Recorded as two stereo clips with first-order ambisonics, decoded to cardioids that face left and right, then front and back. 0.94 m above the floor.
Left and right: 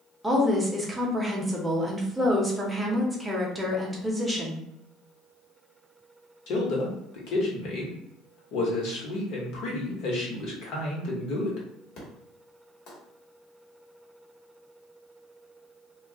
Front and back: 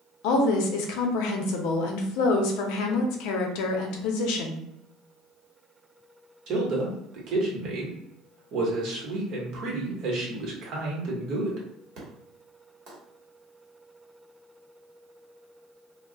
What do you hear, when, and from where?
0.2 s a woman speaking: 5° right, 0.6 m
6.5 s a man speaking: 130° left, 1.1 m
12.0 s an explosion: 135° left, 1.1 m